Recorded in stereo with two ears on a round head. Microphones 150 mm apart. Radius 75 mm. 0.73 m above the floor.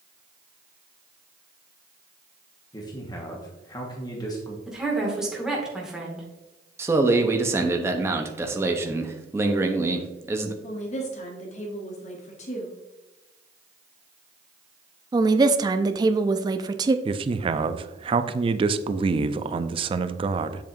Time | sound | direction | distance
2.7 | a man speaking | 25° left (ahead or behind) | 1.3 m
4.7 | a woman speaking | 5° right (ahead or behind) | 2 m
6.8 | a man speaking | 15° right (ahead or behind) | 0.8 m
10.6 | a woman speaking | 40° left (ahead or behind) | 1.1 m
15.1 | a woman speaking | 25° right (ahead or behind) | 0.5 m
17.1 | a man speaking | 30° right (ahead or behind) | 0.5 m